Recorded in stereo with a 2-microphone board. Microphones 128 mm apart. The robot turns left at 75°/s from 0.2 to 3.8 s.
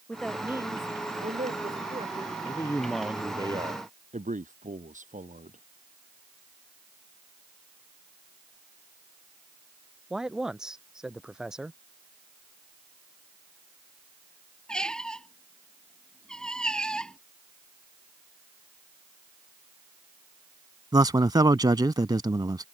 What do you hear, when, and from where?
0.1 s a woman speaking: 10° left; by 2.3 s 155° right
2.4 s a man speaking: 45° left; by 3.8 s 60° right
4.1 s a man speaking: 80° right
10.1 s a man speaking: 5° right (ahead or behind)
14.7 s a squeak: 5° left (ahead or behind)
20.9 s a man speaking: 30° right (ahead or behind)